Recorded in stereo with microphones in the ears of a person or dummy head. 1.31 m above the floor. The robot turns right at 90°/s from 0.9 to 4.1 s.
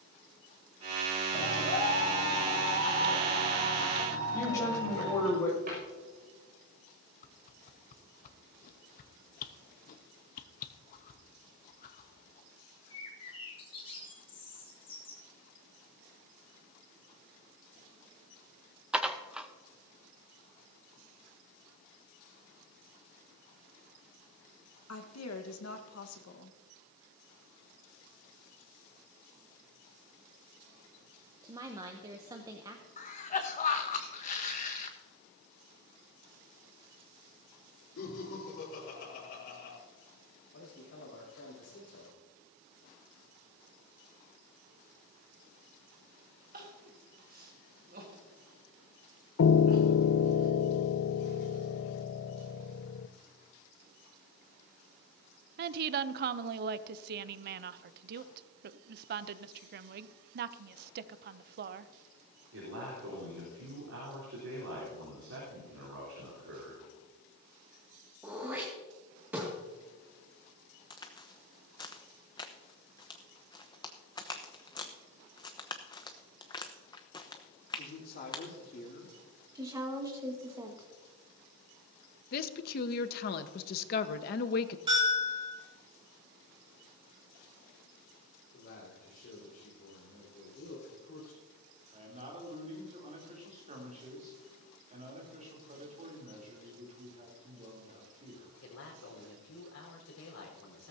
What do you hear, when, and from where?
1.3 s a clap: 30° left, 4 m; by 5.3 s 80° right, 4 m
4.3 s a woman speaking: 15° left (ahead or behind), 6.5 m
5.7 s a cupboard door: 40° right (ahead or behind), 6 m
7.2 s a whoosh: 50° left (ahead or behind), 0.9 m
12.9 s a bird: 25° left (ahead or behind), 1.4 m
18.9 s dishes clattering: centre (ahead or behind), 0.6 m
24.9 s a woman speaking: 70° left (ahead or behind), 1.3 m
31.4 s a woman speaking: 15° right (ahead or behind), 0.7 m
33.0 s a cough: 35° left (ahead or behind), 1.4 m
38.0 s laughter: 80° left, 3.5 m
40.5 s a man speaking: 60° left (ahead or behind), 6.5 m
46.5 s crying: 35° right (ahead or behind), 1.5 m
49.4 s a piano: 70° left (ahead or behind), 0.5 m
55.6 s a woman speaking: 55° right (ahead or behind), 0.5 m
62.5 s a man speaking: 70° right (ahead or behind), 3.5 m
68.2 s throat clearing: 10° right (ahead or behind), 2 m
70.9 s a crack: 20° left (ahead or behind), 0.9 m
77.8 s a man speaking: 60° left (ahead or behind), 2.5 m
79.5 s a woman speaking: 15° right (ahead or behind), 1.8 m
82.3 s a woman speaking: 55° left (ahead or behind), 1.0 m
84.9 s a bell: 20° right (ahead or behind), 4 m
88.5 s a man speaking: 45° left (ahead or behind), 4.5 m
91.9 s a man speaking: 30° right (ahead or behind), 3 m
98.6 s a man speaking: 75° left (ahead or behind), 4 m